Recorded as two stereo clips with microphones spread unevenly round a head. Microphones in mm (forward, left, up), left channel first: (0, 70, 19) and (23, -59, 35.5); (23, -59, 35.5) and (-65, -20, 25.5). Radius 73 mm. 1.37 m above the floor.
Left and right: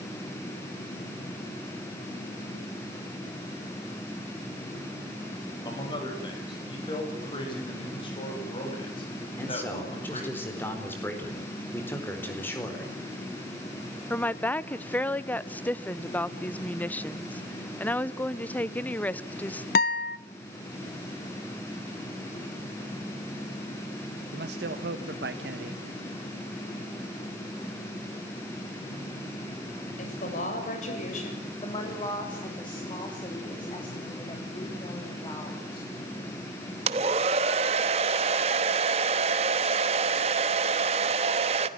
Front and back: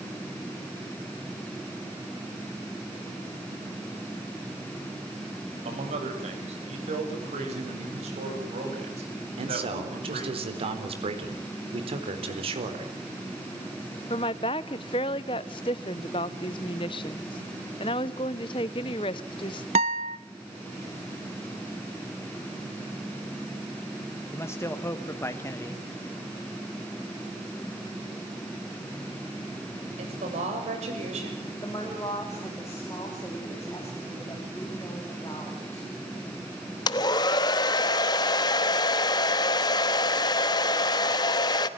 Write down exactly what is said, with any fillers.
Among other things, detailed the phrase in the new story of romance. And so, just as the dawn was breaking, we took her to the shore. For my back had fairly got stiffened about these munitions, and I was going to take any risk to... You must still hope, replied Kennedy. It's the law of retribution. The murder laws of this small city is estimated at three million dollars.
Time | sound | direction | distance
5.7 | a man speaking | 165° left | 6 m
9.4 | a man speaking | 175° left | 4 m
14.1 | a woman speaking | 25° left | 0.9 m
19.8 | a guitar | 125° left | 0.6 m
24.3 | a man speaking | 85° right | 1.2 m
30.0 | a woman speaking | 140° left | 7.5 m
31.6 | a woman speaking | 45° left | 3.5 m
36.9 | a hair dryer | 55° right | 1.0 m